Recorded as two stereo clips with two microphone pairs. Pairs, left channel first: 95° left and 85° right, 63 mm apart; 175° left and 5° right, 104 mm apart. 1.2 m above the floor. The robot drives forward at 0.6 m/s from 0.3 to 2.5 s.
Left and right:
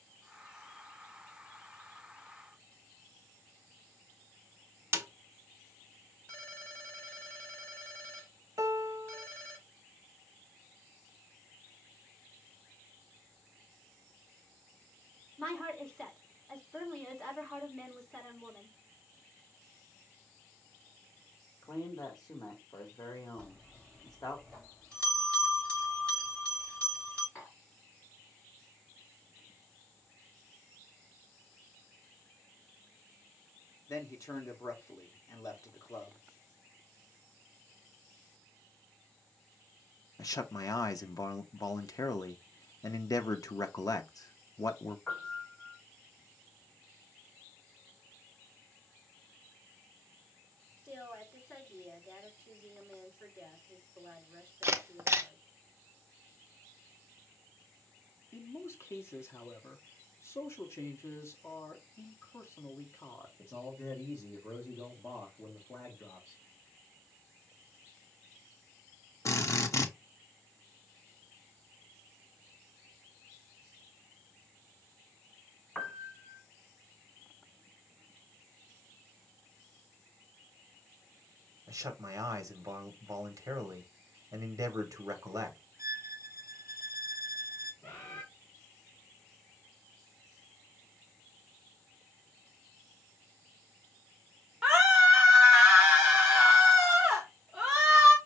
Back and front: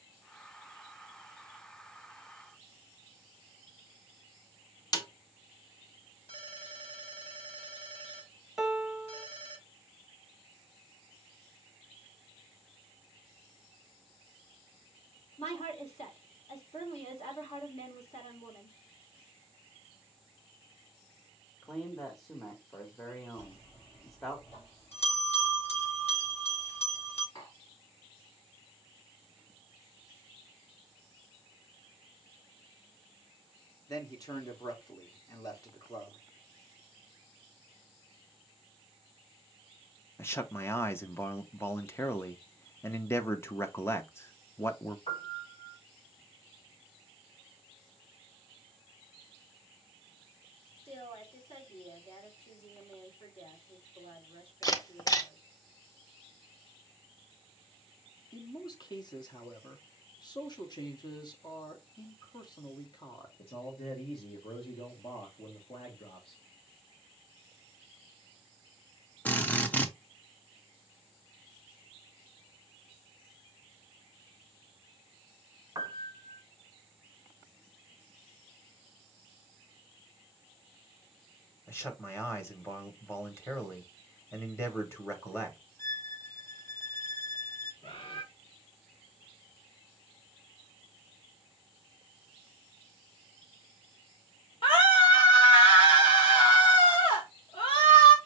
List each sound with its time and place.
4.9 s a snare drum: 135° right, 0.9 m
6.3 s a ringtone: 160° left, 3.5 m
8.6 s a piano: 90° right, 0.5 m
15.4 s a woman speaking: 170° left, 2.0 m
21.6 s a man speaking: 110° left, 1.2 m
23.4 s a bell: 165° left, 3 m
27.4 s tapping: 135° left, 3.5 m
33.9 s a man speaking: 125° left, 1.3 m
40.2 s a man speaking: 115° left, 0.5 m
45.1 s a piano: 170° left, 2.5 m
50.9 s a woman speaking: 150° left, 3 m
54.6 s a camera shutter: 130° right, 0.8 m
58.3 s a man speaking: 135° left, 1.2 m
63.4 s a man speaking: 150° left, 1.4 m
69.2 s a drill: 110° left, 0.8 m
75.8 s a piano: 10° left, 0.7 m
81.7 s a man speaking: 120° right, 1.0 m
85.8 s a violin: 115° right, 1.0 m
87.8 s a bird: 150° left, 3 m
94.6 s a scream: 165° right, 0.8 m